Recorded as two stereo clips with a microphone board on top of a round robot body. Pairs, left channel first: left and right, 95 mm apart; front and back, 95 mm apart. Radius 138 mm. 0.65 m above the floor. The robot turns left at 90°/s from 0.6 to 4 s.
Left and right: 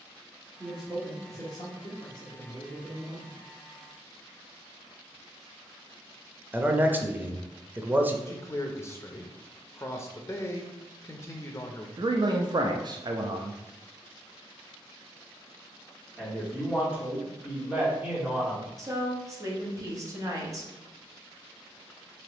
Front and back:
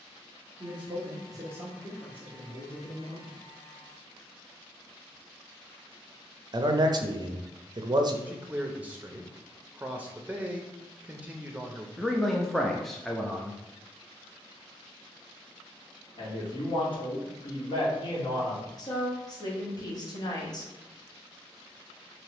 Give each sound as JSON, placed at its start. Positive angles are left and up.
{"t": 0.6, "sound": "a man speaking", "azimuth_deg": -155, "distance_m": 1.1}
{"t": 6.5, "sound": "a man speaking", "azimuth_deg": -155, "distance_m": 0.7}
{"t": 8.3, "sound": "a man speaking", "azimuth_deg": 120, "distance_m": 0.7}
{"t": 12.0, "sound": "a man speaking", "azimuth_deg": -85, "distance_m": 0.6}
{"t": 16.2, "sound": "a man speaking", "azimuth_deg": -15, "distance_m": 2.0}
{"t": 18.8, "sound": "a woman speaking", "azimuth_deg": -40, "distance_m": 1.4}